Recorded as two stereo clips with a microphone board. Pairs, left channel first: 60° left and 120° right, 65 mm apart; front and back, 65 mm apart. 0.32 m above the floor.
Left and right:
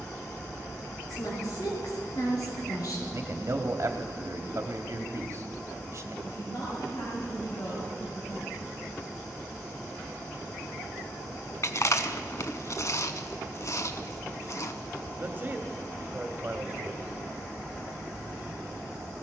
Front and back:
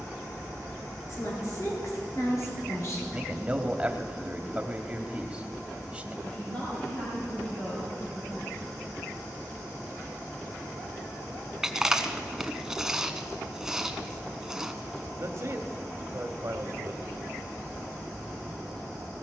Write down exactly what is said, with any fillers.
Slide six. Nice question. Make a noble effort for the recovery of your peace. If you thought you'd have to prove both, you'd be right. That's it for our final choice.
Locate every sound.
1.1 s a woman speaking: 40° left, 5 m
3.1 s a man speaking: 115° right, 1.3 m
6.2 s a woman speaking: 65° left, 5 m
11.6 s chewing: 100° left, 0.8 m
15.2 s a man speaking: 165° right, 1.2 m